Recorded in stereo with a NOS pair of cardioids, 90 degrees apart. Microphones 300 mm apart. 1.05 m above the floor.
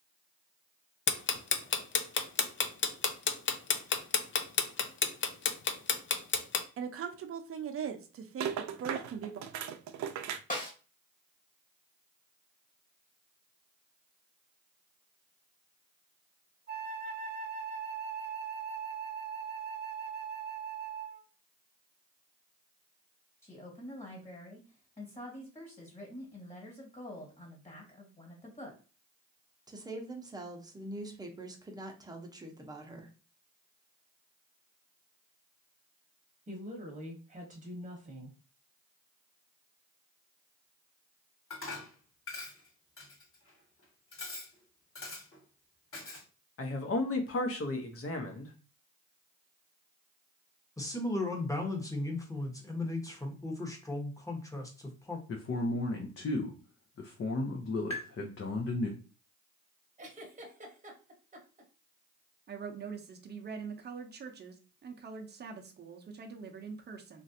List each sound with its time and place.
1.1 s ticking: 40° left, 0.5 m
6.8 s a woman speaking: 50° right, 0.7 m
8.4 s a rattle: 70° right, 0.5 m
10.5 s a snare drum: 25° left, 1.6 m
16.7 s a flute: 35° right, 0.7 m
23.4 s a woman speaking: 25° left, 1.6 m
29.7 s a woman speaking: 15° right, 0.8 m
36.5 s a woman speaking: 25° right, 1.0 m
41.5 s dishes clattering: 45° left, 1.5 m
46.6 s a man speaking: 45° left, 1.0 m
50.8 s a man speaking: 10° left, 1.1 m
55.3 s a man speaking: 45° left, 0.7 m
57.9 s tapping: 20° left, 1.6 m
60.0 s a giggle: 25° right, 1.0 m
62.5 s a woman speaking: 35° right, 0.7 m